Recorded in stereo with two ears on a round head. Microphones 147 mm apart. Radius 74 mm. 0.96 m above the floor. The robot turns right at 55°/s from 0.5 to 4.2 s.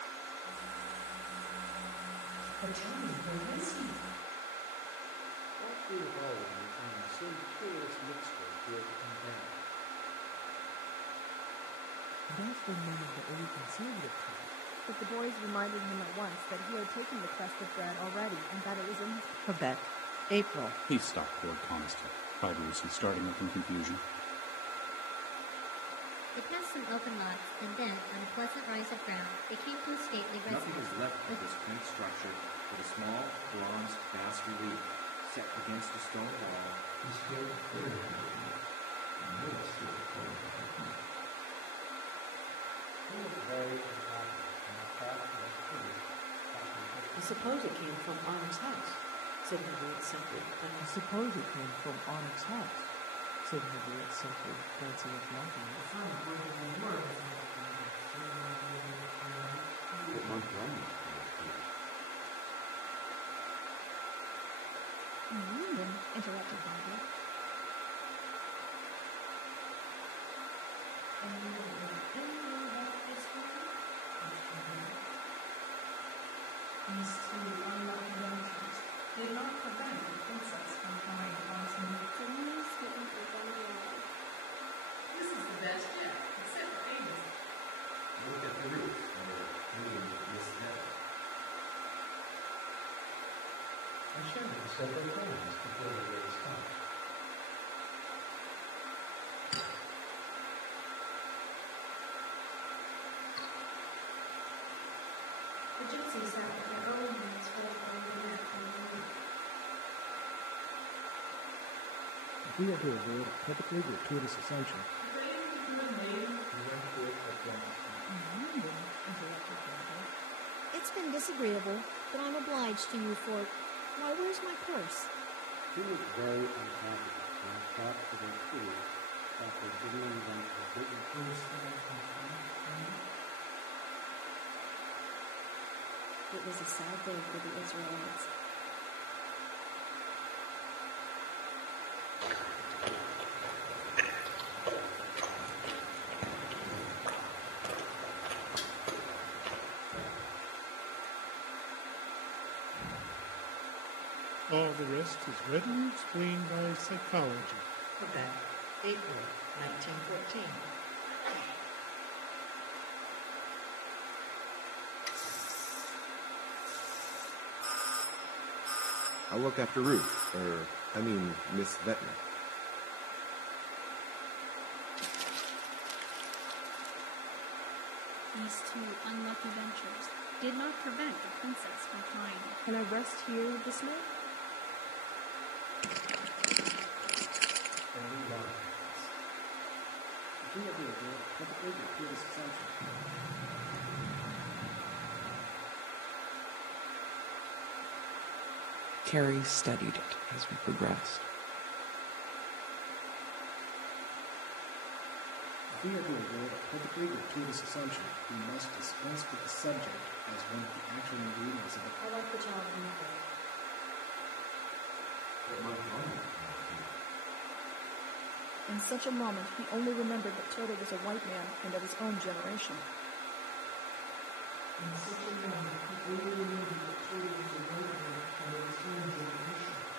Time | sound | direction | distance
2.6 | a woman speaking | 145° right | 5 m
5.6 | a man speaking | 45° left (ahead or behind) | 3 m
12.3 | a woman speaking | 50° left (ahead or behind) | 0.7 m
14.9 | a woman speaking | 20° left (ahead or behind) | 0.6 m
19.5 | a woman speaking | centre (ahead or behind) | 0.6 m
20.9 | a man speaking | 40° left (ahead or behind) | 1.0 m
26.4 | a woman speaking | 60° left (ahead or behind) | 1.6 m
30.5 | a man speaking | 65° right (ahead or behind) | 2.0 m
37.0 | a man speaking | 30° left (ahead or behind) | 9 m
43.1 | a man speaking | 25° left (ahead or behind) | 5 m
47.2 | a woman speaking | 45° right (ahead or behind) | 2.5 m
50.8 | a woman speaking | 20° left (ahead or behind) | 1.3 m
55.8 | a woman speaking | 15° right (ahead or behind) | 10 m
60.1 | a man speaking | 10° right (ahead or behind) | 1.9 m
65.3 | a woman speaking | 50° right (ahead or behind) | 0.7 m
71.2 | a woman speaking | 50° left (ahead or behind) | 4.5 m
76.9 | a woman speaking | 15° left (ahead or behind) | 7 m
82.2 | a woman speaking | 40° right (ahead or behind) | 1.9 m
85.1 | a woman speaking | 80° left | 7.5 m
88.2 | a man speaking | 70° left (ahead or behind) | 8 m
94.1 | a man speaking | 45° left (ahead or behind) | 5.5 m
99.5 | a clink | 85° left | 6.5 m
105.8 | a woman speaking | 85° left | 6 m
112.5 | a man speaking | 55° left (ahead or behind) | 0.6 m
115.0 | a woman speaking | 80° left | 6 m
116.5 | a man speaking | 75° left (ahead or behind) | 3 m
118.1 | a woman speaking | 55° left (ahead or behind) | 1.6 m
120.7 | a woman speaking | 35° right (ahead or behind) | 0.7 m
125.8 | a man speaking | 70° right (ahead or behind) | 1.8 m
131.1 | a man speaking | centre (ahead or behind) | 7 m
136.3 | a woman speaking | 10° left (ahead or behind) | 1.8 m
142.2 | chewing | 40° right (ahead or behind) | 5 m
148.6 | dishes clattering | 75° left (ahead or behind) | 1.5 m
149.9 | a thud | 30° right (ahead or behind) | 9 m
154.5 | a man speaking | 60° right (ahead or behind) | 0.9 m
158.0 | a woman speaking | 80° right | 3.5 m
161.1 | a sneeze | 75° right (ahead or behind) | 3 m
165.1 | a running tap | 75° left (ahead or behind) | 2.5 m
167.6 | a doorbell | 5° left (ahead or behind) | 1.9 m
169.3 | a man speaking | 10° right (ahead or behind) | 0.6 m
175.0 | crumpling | 50° right (ahead or behind) | 1.8 m
178.3 | a woman speaking | 70° right (ahead or behind) | 1.5 m
182.7 | a woman speaking | 55° left (ahead or behind) | 1.3 m
185.8 | crushing | 75° right (ahead or behind) | 0.6 m
187.9 | a man speaking | 10° right (ahead or behind) | 5 m
190.4 | a man speaking | 20° left (ahead or behind) | 2.5 m
192.8 | a sliding door | 35° left (ahead or behind) | 8.5 m
199.1 | a woman speaking | 45° right (ahead or behind) | 0.6 m
205.7 | a man speaking | 55° left (ahead or behind) | 1.8 m
212.0 | a woman speaking | 20° right (ahead or behind) | 4.5 m
215.5 | a man speaking | centre (ahead or behind) | 9.5 m
218.7 | a woman speaking | 10° left (ahead or behind) | 1.2 m
224.8 | a woman speaking | 10° left (ahead or behind) | 9.5 m